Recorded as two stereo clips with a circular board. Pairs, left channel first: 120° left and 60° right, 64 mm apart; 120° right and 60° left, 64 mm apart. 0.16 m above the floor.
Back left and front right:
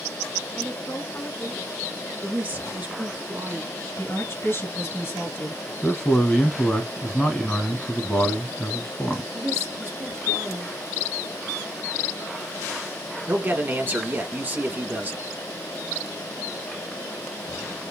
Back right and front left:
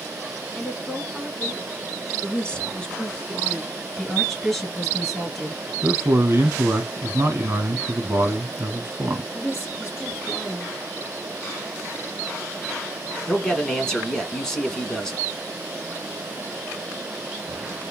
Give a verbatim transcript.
In a profile the risk was proved lying. The Archbishop was consulted. Therefore, the intellect is not united to the body as its form. The risk was proved lying. He'll get an answer yet. You see if he doesn't.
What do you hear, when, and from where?
0.6 s a woman speaking: 135° left, 1.5 m
2.2 s a woman speaking: 60° right, 1.2 m
4.0 s a woman speaking: 155° left, 2.5 m
5.8 s a man speaking: 50° left, 1.2 m
9.3 s a woman speaking: 90° right, 2 m
13.3 s a man speaking: 45° right, 1.5 m